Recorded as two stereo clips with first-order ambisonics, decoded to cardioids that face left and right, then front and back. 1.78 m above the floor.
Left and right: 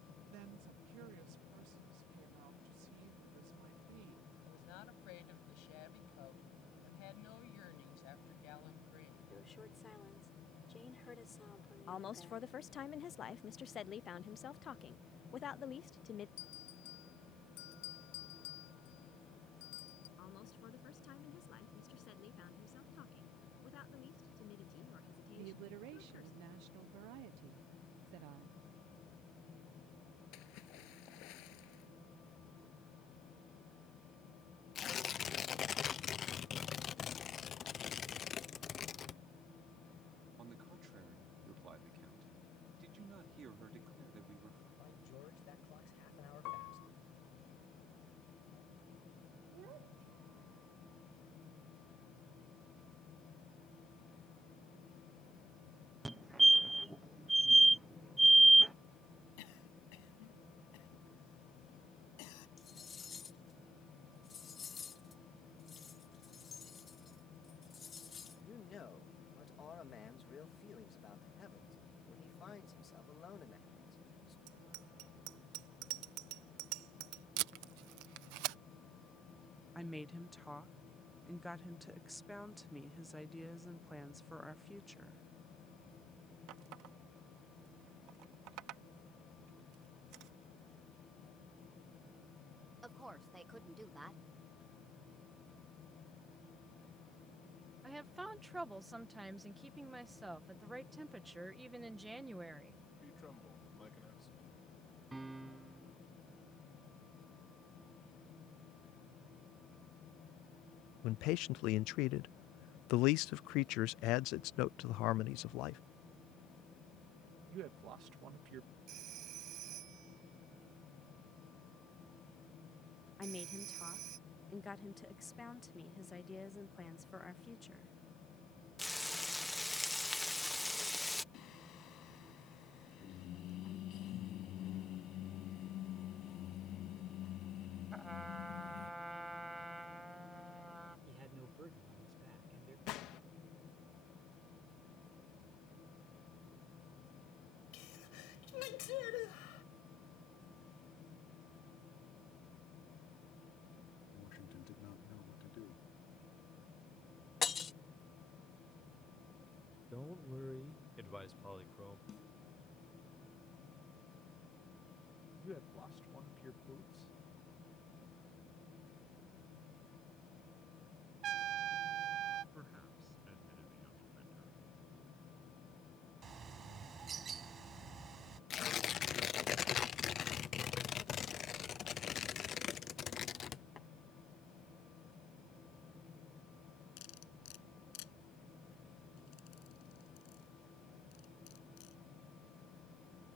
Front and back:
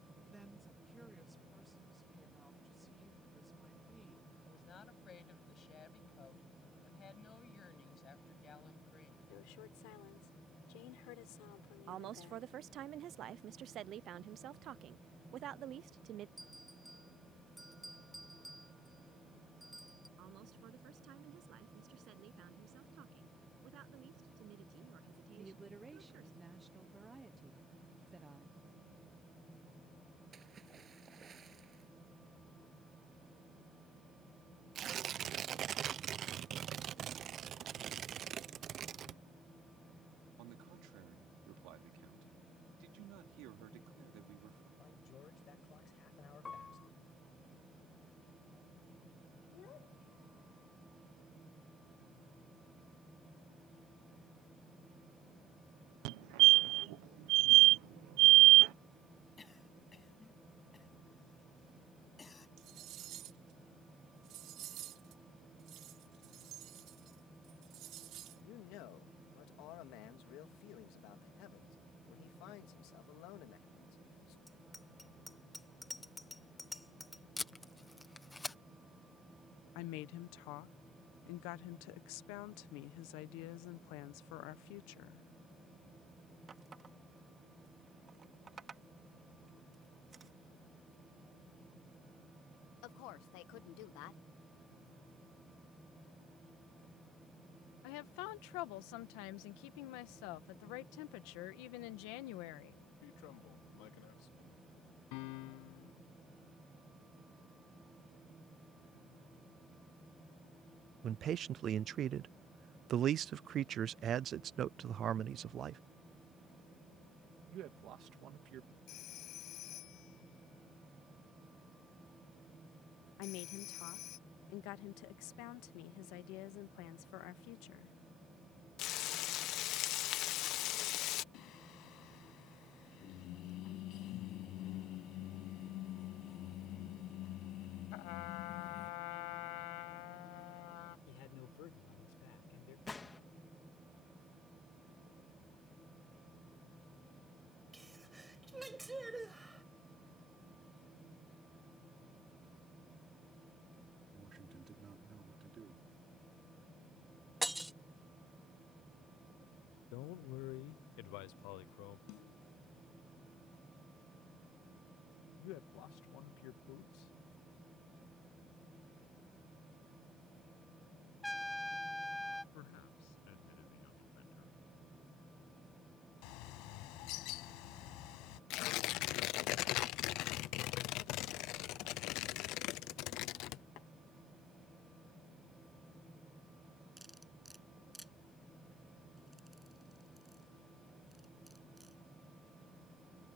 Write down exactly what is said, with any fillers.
Then some curious persons came out to see who this might be. He was not afraid of the shabby coat, but had no yearnings after gallantry. Through a short silence, Jane heard a sob from the Almost for the first time in his life, Mister Sedley found himself talking, without the least timid... Almost for the first time in his life, Mister Sedley found himself talking, without the least timidity or hesitation. The alliteration is national variety, said I. On the contrary, replied the Count. Did you not hear her declare that we were... By George, that clock's half an hour fast. Know what are a man's real feelings about the heavens when he finds himself alone in the heavens. I made him talk and got him to expound to me his ideas and plans for our future. Of course, they couldn't do that. I have found trouble sometimes in keeping myself at the right temperature, even in January. Be tremble, Lycanos. When patiently entreated, the least of creatures adds its note to the harmonies of life. You have lost one of your... I made him talk and got him to expound to me his ideas and plans for our future. He had no burden on his back, and there... Washington did not know what to do. Don't worry, advised Polychrome. You have lost one of your boots. Perhaps, admitted the young inventor.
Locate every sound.
0.3 s a woman speaking: 100° right
4.5 s a woman speaking: 65° left
9.3 s a woman speaking: 20° left
11.9 s a woman speaking: 140° left
16.4 s a bell: 95° left
20.2 s a woman speaking: 130° left
25.3 s a woman speaking: 105° right
30.3 s a splash: 115° left
34.8 s tearing paper: 140° left
40.4 s a man speaking: 150° right
44.8 s a man speaking: 60° left
46.5 s a piano: 75° left
49.5 s a child speaking: 50° right
56.0 s a fire alarm: 175° right
59.4 s a cough: 75° left
62.6 s cutlery clinking: 150° left
68.4 s a man speaking: 30° left
74.5 s a bicycle bell: 85° right
77.4 s tape being pulled: 85° right
79.8 s a woman speaking: 5° left
86.5 s a running tap: 115° right
92.8 s a woman speaking: 5° right
97.8 s a woman speaking: 5° right
103.0 s a man speaking: 15° left
105.1 s a piano: 5° right
111.0 s a man speaking: 120° left
117.5 s a man speaking: 135° right
118.9 s a phone ringing: 45° right
123.2 s a woman speaking: 15° left
128.8 s frying: 10° left
131.3 s singing: 45° left
137.9 s a trumpet: straight ahead
141.1 s a man speaking: 20° right
142.9 s a gunshot: 75° left
147.7 s a sneeze: 100° left
154.1 s a man speaking: 115° left
157.4 s breaking glass: 95° left
159.9 s a man speaking: 5° left
162.1 s a snare drum: 30° left
165.4 s a man speaking: 15° left
171.2 s a trumpet: 85° right
172.5 s a man speaking: straight ahead
176.2 s a bird: 20° right
178.5 s tearing paper: 30° left
183.8 s tapping: 20° left
187.0 s cutlery clinking: 95° left